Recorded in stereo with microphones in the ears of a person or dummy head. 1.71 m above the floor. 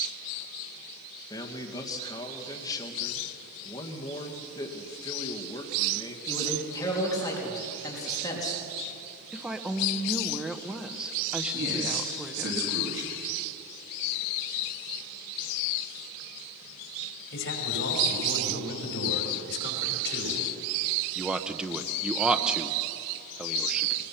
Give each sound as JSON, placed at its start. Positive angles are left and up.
{"t": 1.3, "sound": "a man speaking", "side_deg": 15, "distance_m": 2.5}
{"t": 6.3, "sound": "a man speaking", "side_deg": 15, "distance_m": 4.0}
{"t": 9.3, "sound": "a woman speaking", "side_deg": -10, "distance_m": 1.2}
{"t": 11.5, "sound": "a man speaking", "side_deg": -75, "distance_m": 4.5}
{"t": 17.3, "sound": "a man speaking", "side_deg": 65, "distance_m": 5.5}
{"t": 21.1, "sound": "a man speaking", "side_deg": -10, "distance_m": 1.0}